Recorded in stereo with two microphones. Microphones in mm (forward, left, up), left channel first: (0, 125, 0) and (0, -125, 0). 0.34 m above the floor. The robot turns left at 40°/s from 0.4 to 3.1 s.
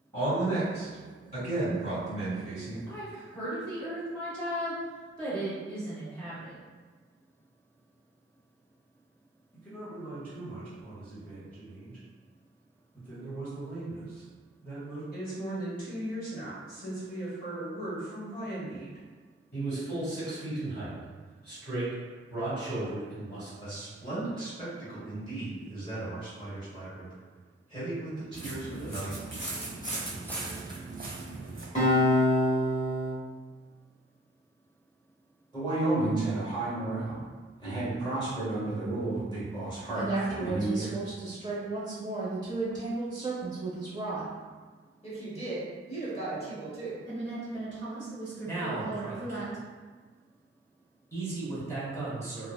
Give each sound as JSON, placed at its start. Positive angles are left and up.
{"t": 0.1, "sound": "a woman speaking", "azimuth_deg": 175, "distance_m": 1.9}
{"t": 2.9, "sound": "a woman speaking", "side_deg": 10, "distance_m": 1.3}
{"t": 9.5, "sound": "a man speaking", "side_deg": 5, "distance_m": 1.8}
{"t": 15.1, "sound": "a woman speaking", "side_deg": 35, "distance_m": 1.8}
{"t": 19.5, "sound": "a man speaking", "side_deg": 40, "distance_m": 1.6}
{"t": 23.6, "sound": "a man speaking", "side_deg": 20, "distance_m": 1.3}
{"t": 28.3, "sound": "footsteps", "side_deg": 65, "distance_m": 1.4}
{"t": 31.8, "sound": "a guitar", "side_deg": 30, "distance_m": 1.0}
{"t": 35.5, "sound": "a man speaking", "side_deg": 15, "distance_m": 1.1}
{"t": 39.9, "sound": "a woman speaking", "side_deg": -15, "distance_m": 0.8}
{"t": 45.0, "sound": "a woman speaking", "side_deg": 25, "distance_m": 0.9}
{"t": 47.1, "sound": "a woman speaking", "side_deg": -40, "distance_m": 1.9}
{"t": 48.5, "sound": "a man speaking", "side_deg": 10, "distance_m": 0.8}